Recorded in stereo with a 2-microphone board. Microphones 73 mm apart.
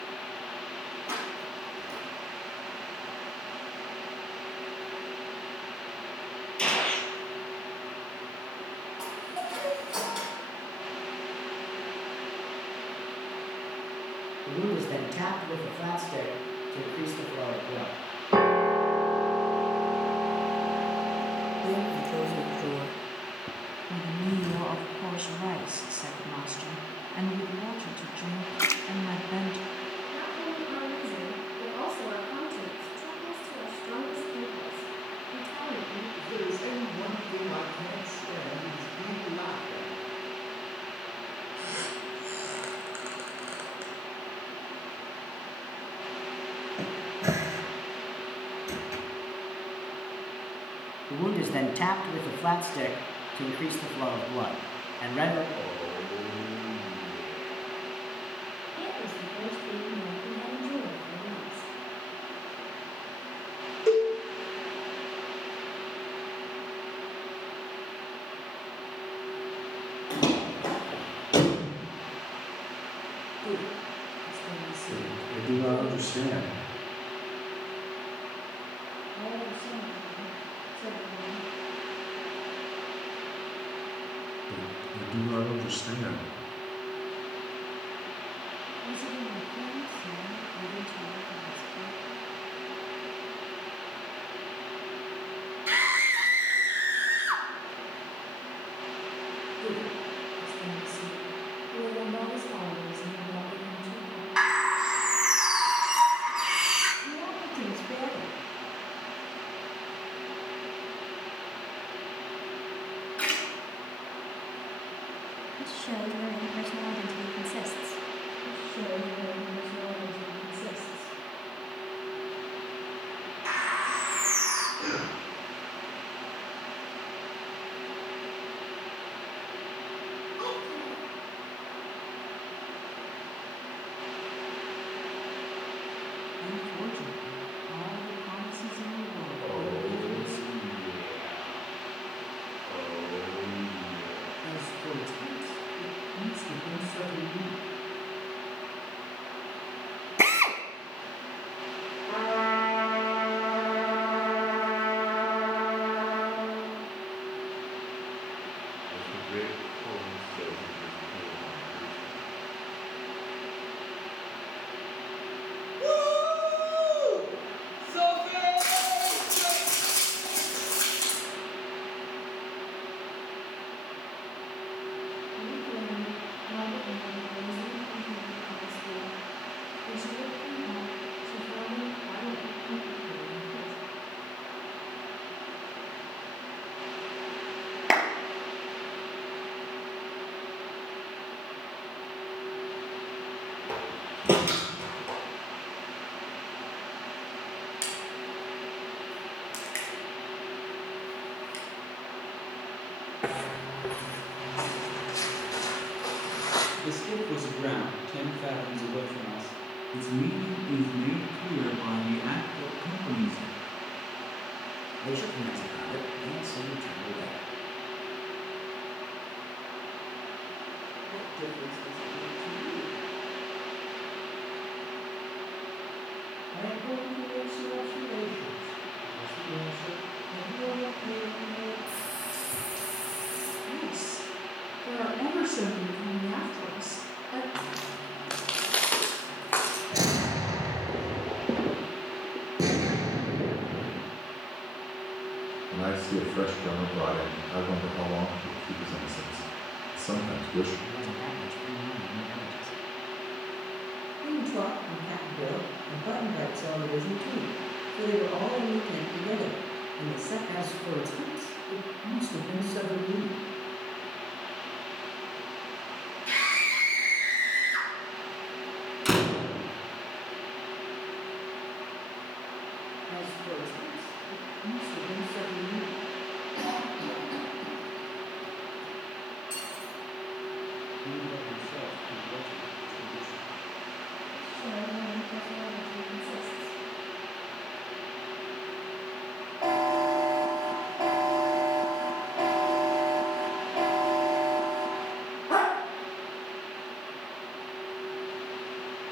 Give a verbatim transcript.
The wound is then tapped with a flat stick to increase the flow of blood. Then I close the door. "With me you are of course rice," said the master, "and with water to drink, and my bent." Not only our reason, but also our conscience troubles to our strongest impulse. You tell me, if there is any one thing I can't stand, it is being laughed at. The wound is then tapped with a flat stick to increase the flow of blood, and red liquid. It was the first thing we had enjoyed for once. I do not understand. I understand. I do not understand. Was it in my friend's hand ready to look at his book? Good, explained Sue, who had been always followers and had not been in too long. The appleton is better. Shows where impersonal identity consists. Shows where impersonal identity consists. Unfortunately, all the promises in the world are always as for its heat, it needs to be suddenly. The skip was aground, ten fathoms away from us. Its meaning is made clear by the act of companies. They shook hands about it, and soon turned away. What difference does it make to you? I am going to make some observations. Was the answer, and you are not paying me. Yes. There are ever so many coming after us. But when I see a fresh drummer brought in, I wonder how long he will keep his innocence. Sometimes wish he wasn't that much free money in the villages. Even Trot and Captain Bill and Button Bright saw the vision too, for they were all in the tent together, and they set as for its hoots, it must have been several leagues.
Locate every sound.
1.1 s keys jangling: 35° right (ahead or behind), 3.5 m
6.6 s a gunshot: 15° left (ahead or behind), 1.6 m
9.0 s a chime: 10° right (ahead or behind), 5.5 m
14.5 s a man speaking: 55° right (ahead or behind), 3.5 m
18.3 s a piano: 70° right (ahead or behind), 2.5 m
21.6 s a drawer: 45° right (ahead or behind), 0.9 m
23.9 s a woman speaking: 20° right (ahead or behind), 1.1 m
28.6 s a splash: 40° left (ahead or behind), 0.6 m
30.1 s a woman speaking: 45° right (ahead or behind), 2.5 m
36.2 s a man speaking: 65° left (ahead or behind), 3.5 m
41.6 s a squeak: 35° right (ahead or behind), 1.8 m
46.8 s a cupboard door: 50° right (ahead or behind), 1.0 m
51.1 s a man speaking: 25° left (ahead or behind), 1.2 m
55.5 s a man speaking: 25° left (ahead or behind), 4.5 m
58.8 s a woman speaking: 15° left (ahead or behind), 4 m
63.9 s a cowbell: 45° left (ahead or behind), 3 m
70.1 s a door slam: 75° left (ahead or behind), 3.5 m
73.4 s a woman speaking: 5° left (ahead or behind), 4 m
74.9 s a man speaking: 45° right (ahead or behind), 5 m
79.2 s a woman speaking: 25° left (ahead or behind), 2.5 m
84.5 s a man speaking: centre (ahead or behind), 2 m
88.8 s a woman speaking: 20° right (ahead or behind), 1.1 m
95.7 s a scream: 30° right (ahead or behind), 1.6 m
99.6 s a woman speaking: 5° left (ahead or behind), 4 m
104.4 s a bird: 10° right (ahead or behind), 1.0 m
107.0 s a woman speaking: 15° left (ahead or behind), 1.3 m
113.2 s a splash: 20° left (ahead or behind), 2.5 m
115.6 s a woman speaking: 5° left (ahead or behind), 1.2 m
118.5 s a woman speaking: 50° right (ahead or behind), 6.5 m
123.5 s a bird: 35° right (ahead or behind), 1.5 m
124.8 s a cough: 50° right (ahead or behind), 3.5 m
130.4 s a child speaking: 70° left (ahead or behind), 5 m
136.4 s a woman speaking: 30° right (ahead or behind), 1.6 m
139.4 s a man speaking: 75° right (ahead or behind), 4.5 m
144.4 s a man speaking: 40° left (ahead or behind), 1.9 m
150.2 s a drill: 40° right (ahead or behind), 0.7 m
152.1 s a trumpet: 40° left (ahead or behind), 3.5 m
158.9 s a man speaking: 20° left (ahead or behind), 2.5 m
165.8 s a shout: 30° right (ahead or behind), 2.5 m
168.6 s crumpling: 65° left (ahead or behind), 5 m
175.4 s a woman speaking: 50° left (ahead or behind), 4 m
182.0 s a woman speaking: 50° left (ahead or behind), 2.5 m
187.9 s a clap: 5° right (ahead or behind), 3 m
193.7 s a door slam: 35° right (ahead or behind), 2.5 m
197.8 s a crack: 40° left (ahead or behind), 3 m
203.2 s footsteps: 15° right (ahead or behind), 0.6 m; by 206.7 s 60° left (ahead or behind), 2.5 m
206.8 s a man speaking: 5° right (ahead or behind), 4 m
209.9 s a man speaking: 35° right (ahead or behind), 2 m
215.0 s a man speaking: 40° left (ahead or behind), 2 m
221.1 s a woman speaking: 60° right (ahead or behind), 5 m
226.5 s a man speaking: 40° right (ahead or behind), 3.5 m
231.9 s a running tap: 80° left, 4.5 m
233.7 s a woman speaking: 15° right (ahead or behind), 3 m
237.6 s footsteps: 15° right (ahead or behind), 1.3 m; by 239.8 s 30° left (ahead or behind), 3 m
239.9 s an explosion: 60° right (ahead or behind), 1.4 m
245.7 s a man speaking: 25° right (ahead or behind), 4.5 m
250.8 s a man speaking: 10° left (ahead or behind), 1.2 m
254.2 s a woman speaking: 65° right (ahead or behind), 4 m
260.5 s a man speaking: 60° right (ahead or behind), 3 m
266.3 s a scream: 25° left (ahead or behind), 4 m
269.1 s a door slam: centre (ahead or behind), 1.3 m
273.1 s a man speaking: 55° right (ahead or behind), 6.5 m
276.6 s a cough: 70° right (ahead or behind), 4 m
279.5 s cutlery clinking: 85° left, 6 m
281.0 s a man speaking: 40° left (ahead or behind), 3.5 m
284.3 s a woman speaking: 30° right (ahead or behind), 4 m
289.6 s a buzzer: 60° right (ahead or behind), 1.3 m
295.5 s a dog barking: 60° left (ahead or behind), 5 m